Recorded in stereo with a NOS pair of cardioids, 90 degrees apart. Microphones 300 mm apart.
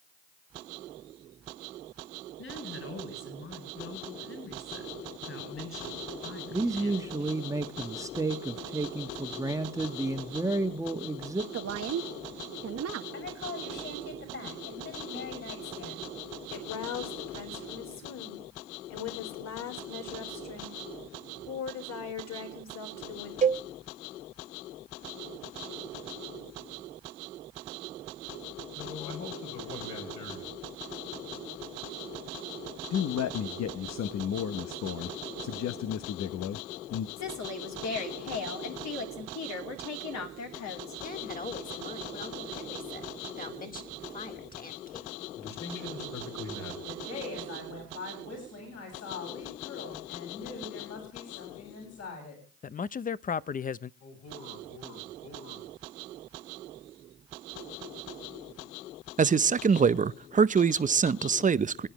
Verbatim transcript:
Ned had always admired what Uncle Henry said about mentioning private. These usually make the mistake of taking for granted the invariable exist. The lion and the mouse. I recall you shanty at the back and been very nice there. It roused the prince from his swoon, and with his last measure of strength, poor Desire dragged himself to the window. Do let me get you something more, Miss Thorne, suggested Mister Bigelow. Mm. Cicely was very pale, and Felix and Peter were taking off their coats. Ned had always admired what Uncle Henry said about mentioning fire to Aunt Kate. The distinction is perfectly valid. Today, as I went by whistling, I saw a leaf turtle and knew there must be something inside it. That much of their property has been... Oh, horror, horror, horror. As his second labor, Hercules was sent to slay this creature.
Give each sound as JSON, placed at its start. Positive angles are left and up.
{"t": 2.4, "sound": "a woman speaking", "azimuth_deg": 45, "distance_m": 9.0}
{"t": 6.5, "sound": "a man speaking", "azimuth_deg": -10, "distance_m": 1.4}
{"t": 11.5, "sound": "a woman speaking", "azimuth_deg": -55, "distance_m": 1.1}
{"t": 13.1, "sound": "a woman speaking", "azimuth_deg": 45, "distance_m": 7.5}
{"t": 16.5, "sound": "a woman speaking", "azimuth_deg": 60, "distance_m": 4.0}
{"t": 23.4, "sound": "a cowbell", "azimuth_deg": -25, "distance_m": 1.1}
{"t": 28.8, "sound": "a man speaking", "azimuth_deg": 70, "distance_m": 7.0}
{"t": 32.9, "sound": "a man speaking", "azimuth_deg": 65, "distance_m": 1.0}
{"t": 37.2, "sound": "a woman speaking", "azimuth_deg": 65, "distance_m": 3.0}
{"t": 41.0, "sound": "a woman speaking", "azimuth_deg": 30, "distance_m": 3.5}
{"t": 45.4, "sound": "a man speaking", "azimuth_deg": 65, "distance_m": 4.5}
{"t": 46.8, "sound": "a woman speaking", "azimuth_deg": 55, "distance_m": 7.5}
{"t": 52.6, "sound": "a man speaking", "azimuth_deg": 30, "distance_m": 0.6}
{"t": 54.0, "sound": "a man speaking", "azimuth_deg": 65, "distance_m": 8.0}
{"t": 59.2, "sound": "a man speaking", "azimuth_deg": -25, "distance_m": 0.6}